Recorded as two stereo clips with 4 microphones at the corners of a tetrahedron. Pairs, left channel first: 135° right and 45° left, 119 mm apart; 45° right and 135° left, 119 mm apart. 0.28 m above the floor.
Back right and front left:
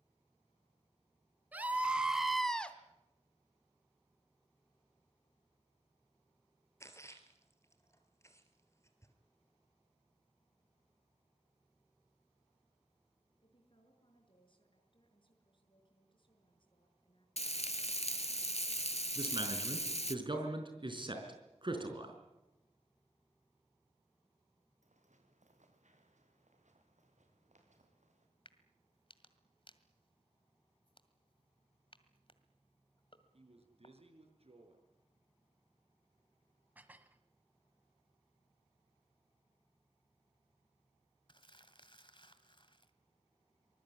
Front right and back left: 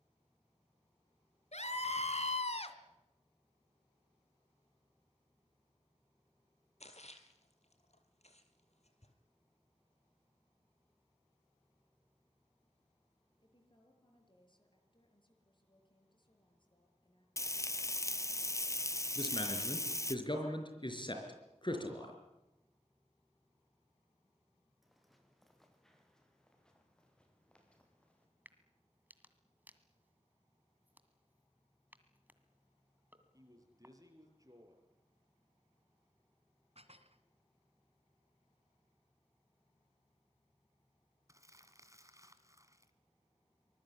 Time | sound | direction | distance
1.5 | a scream | 30° right | 3.5 m
6.8 | a splash | 70° right | 2.5 m
13.4 | a woman speaking | 90° right | 5.5 m
17.4 | frying | 110° right | 1.0 m
19.1 | a man speaking | straight ahead | 4.5 m
24.8 | footsteps | 45° left | 4 m
28.4 | a crack | 155° right | 2.0 m
33.3 | a man speaking | 75° left | 6 m
36.8 | dishes clattering | 120° left | 1.5 m
41.3 | crumpling | 170° right | 1.7 m